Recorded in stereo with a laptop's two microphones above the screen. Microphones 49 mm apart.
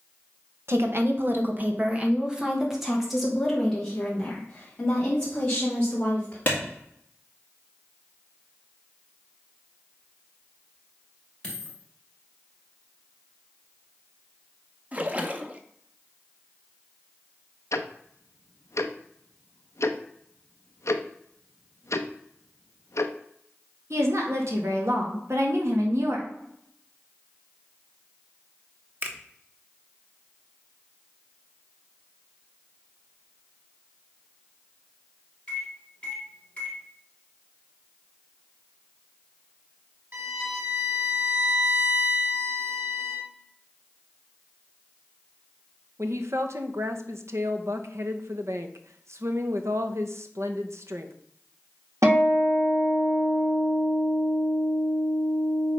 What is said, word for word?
Take up any political paper, and you will find that the text is obliterated here and there, and that in its place shimmers the white of the... He has not lived here very long, but I knew him in New York. When he felt him grasp his tail, Buck headed for the bank, swimming with all his splendid strength.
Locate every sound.
0.7 s a woman speaking: 60° right (ahead or behind), 1.1 m; by 6.4 s 25° left (ahead or behind), 3 m
6.5 s a clap: 35° left (ahead or behind), 2 m
11.4 s a dropped coin: 20° left (ahead or behind), 2.5 m
14.9 s a splash: 30° right (ahead or behind), 0.8 m
17.7 s ticking: 75° left (ahead or behind), 0.6 m
23.9 s a woman speaking: 70° right (ahead or behind), 1.5 m
29.0 s a finger snap: 40° right (ahead or behind), 1.3 m
35.5 s a microwave: 25° left (ahead or behind), 1.8 m
40.1 s a violin: 60° right (ahead or behind), 4 m
46.0 s a woman speaking: 70° right (ahead or behind), 0.8 m
52.0 s a guitar: 75° right (ahead or behind), 2.5 m